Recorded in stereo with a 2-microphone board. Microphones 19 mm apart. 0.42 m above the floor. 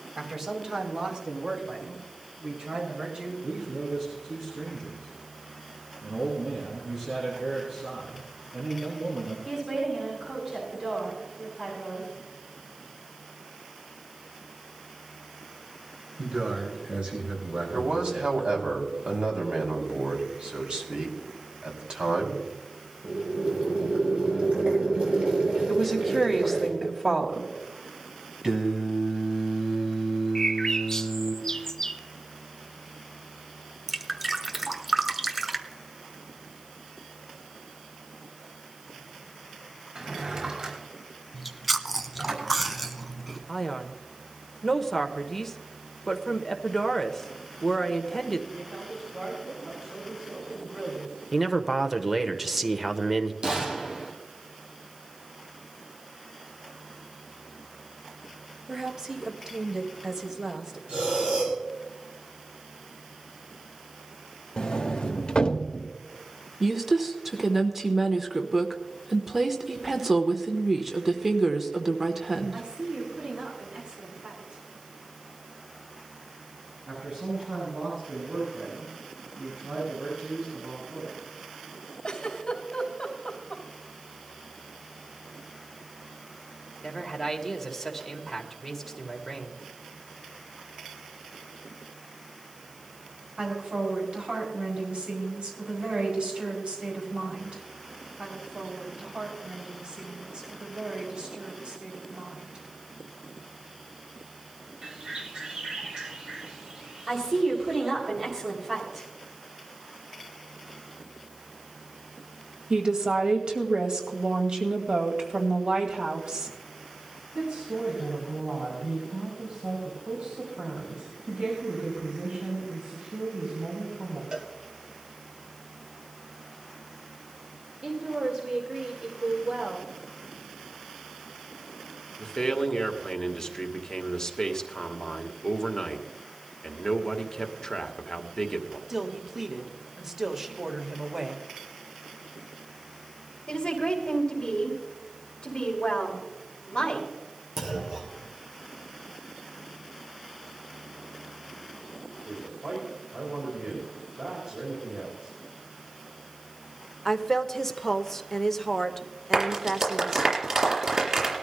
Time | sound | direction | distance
0.1 | a man speaking | 20° right (ahead or behind) | 2.5 m
3.4 | a man speaking | 45° right (ahead or behind) | 4 m
9.4 | a woman speaking | 25° right (ahead or behind) | 7.5 m
16.2 | a man speaking | 75° right (ahead or behind) | 5.5 m
17.7 | a man speaking | 65° right (ahead or behind) | 3 m
23.0 | boiling | 85° right | 6.5 m
25.7 | a woman speaking | 15° right (ahead or behind) | 1.3 m
28.4 | singing | 35° right (ahead or behind) | 2 m
30.4 | a bird | 25° left (ahead or behind) | 0.8 m
33.9 | dripping | 10° right (ahead or behind) | 1.2 m
40.0 | a drawer | 40° right (ahead or behind) | 4.5 m
41.3 | chewing | 5° right (ahead or behind) | 0.9 m
43.5 | a man speaking | 15° left (ahead or behind) | 1.1 m
48.5 | a man speaking | 60° right (ahead or behind) | 4 m
51.3 | a man speaking | 10° right (ahead or behind) | 1.1 m
53.4 | a gunshot | 45° right (ahead or behind) | 2.5 m
58.7 | a woman speaking | 25° right (ahead or behind) | 1.9 m
60.9 | breathing | 65° right (ahead or behind) | 5.5 m
64.6 | a sliding door | 50° left (ahead or behind) | 0.9 m
66.6 | a woman speaking | 15° right (ahead or behind) | 1.0 m
72.5 | a woman speaking | 70° right (ahead or behind) | 5 m
76.9 | a man speaking | 55° right (ahead or behind) | 7.5 m
82.0 | a giggle | 50° left (ahead or behind) | 3 m
86.8 | a man speaking | 10° left (ahead or behind) | 1.8 m
93.4 | a woman speaking | 70° right (ahead or behind) | 5 m
98.2 | a woman speaking | 60° right (ahead or behind) | 3 m
104.8 | a bird | 45° right (ahead or behind) | 4 m
107.1 | a woman speaking | 20° right (ahead or behind) | 2.5 m
112.7 | a woman speaking | 50° right (ahead or behind) | 2 m
117.3 | a woman speaking | 70° right (ahead or behind) | 3.5 m
124.3 | a cowbell | 40° right (ahead or behind) | 1.7 m
127.8 | a woman speaking | 50° right (ahead or behind) | 1.9 m
132.2 | a man speaking | 30° left (ahead or behind) | 1.2 m
138.9 | a man speaking | 20° right (ahead or behind) | 1.4 m
143.5 | a woman speaking | 45° left (ahead or behind) | 2.5 m
147.6 | a clunk | 20° right (ahead or behind) | 2.5 m
152.2 | a man speaking | 40° right (ahead or behind) | 4.5 m
157.1 | a woman speaking | 20° left (ahead or behind) | 0.9 m
159.3 | a clap | 30° right (ahead or behind) | 4.5 m